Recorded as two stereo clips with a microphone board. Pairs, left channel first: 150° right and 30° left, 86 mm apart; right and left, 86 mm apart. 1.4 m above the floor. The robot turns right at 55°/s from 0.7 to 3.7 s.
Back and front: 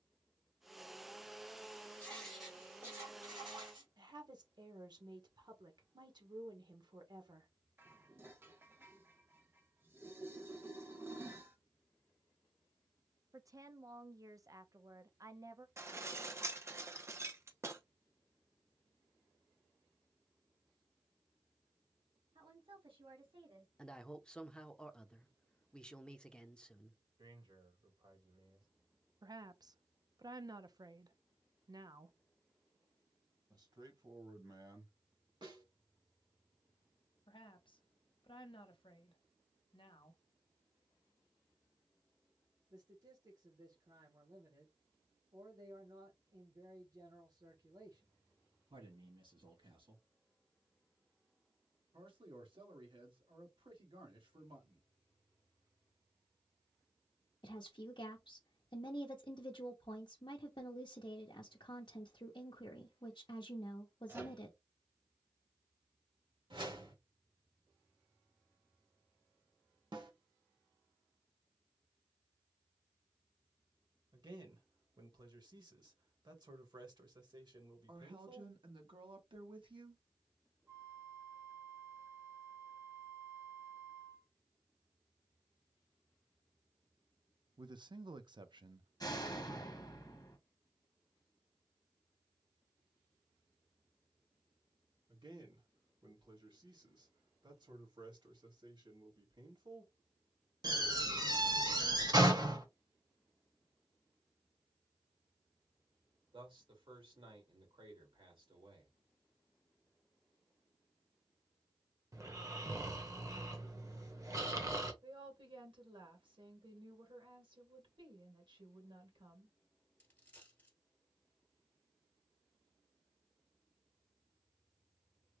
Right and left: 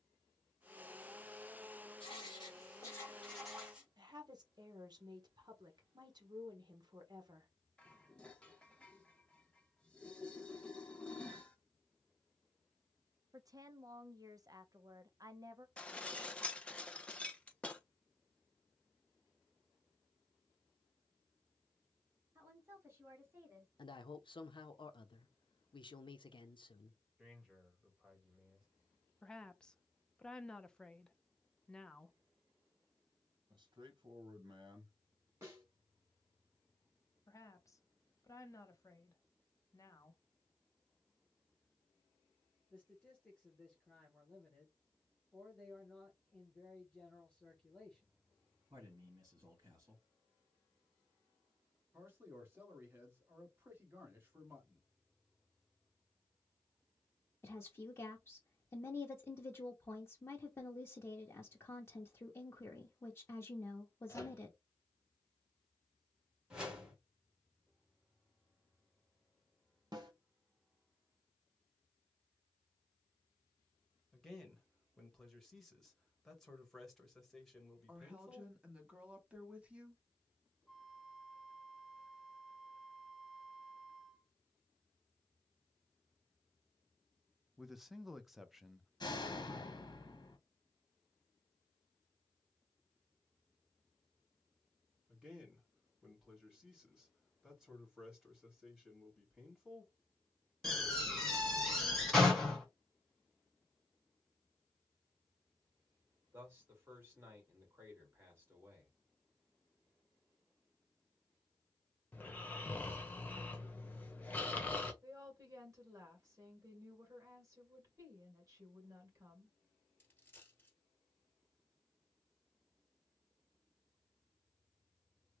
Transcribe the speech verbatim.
To have his errors made public might ruin him forever. For ten long years afterward, I never... How unselfish you are to say this. And I hope somehow or other we shall meet again soon. Stranger, replied Eumaeus. Perhaps, but I am not afraid. Now. A straightforward man. Perhaps, but I am not afraid. Now. The statistics of this crime are limited, or they are not in very general circulation. Pardon me, Missus Oldcastle. Parsley or celery heads are a pretty garnish for mutton. It has few gaps, and many of its individual points might have been elucidated as to content through inquiry, which, as you know, was limited. Again, when pleasure ceases, that sort of rest or cessation will be Are painful. Are Helgen and the girl up there with you? With a single exception. Again, when pleasure ceases, that sort of rest or cessation will be painful. Thus the first night in the crater passed away. They all began to laugh, saying they knew what her answer would be, and that she would not come.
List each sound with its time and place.
2.0 s writing: 80° right, 1.7 m; by 3.9 s 15° left, 1.7 m
4.0 s a woman speaking: 55° left, 1.0 m
7.8 s dishes clattering: 20° right, 0.8 m
13.3 s a woman speaking: 60° left, 0.5 m
15.8 s dishes clattering: 15° right, 0.5 m
22.4 s a woman speaking: 30° left, 1.5 m
23.8 s a man speaking: 70° right, 0.6 m
27.2 s a man speaking: 5° left, 1.8 m
29.2 s a woman speaking: 10° right, 0.5 m
33.5 s a man speaking: 65° left, 1.2 m
35.4 s a snare drum: 35° left, 1.8 m
37.3 s a woman speaking: 140° right, 0.8 m
42.7 s a man speaking: 10° right, 1.0 m
48.7 s a man speaking: 45° left, 1.9 m
51.9 s a man speaking: 25° left, 1.6 m
57.4 s a woman speaking: 145° right, 0.6 m
64.1 s a microwave: 30° right, 1.0 m
66.5 s a whoosh: 10° left, 1.6 m
69.9 s a snare drum: 55° left, 1.1 m
74.1 s a man speaking: straight ahead, 1.4 m
77.9 s a woman speaking: 15° left, 1.1 m
80.7 s a flute: 5° left, 0.5 m
87.6 s a man speaking: 5° left, 0.6 m
89.0 s a door slam: 115° right, 1.2 m
95.1 s a man speaking: 5° left, 2 m
100.6 s a door slam: 5° right, 1.7 m
106.3 s a man speaking: 30° left, 2 m
112.1 s snoring: 20° right, 1.0 m
115.0 s a woman speaking: 40° left, 1.7 m
120.0 s a dropped coin: 115° right, 1.5 m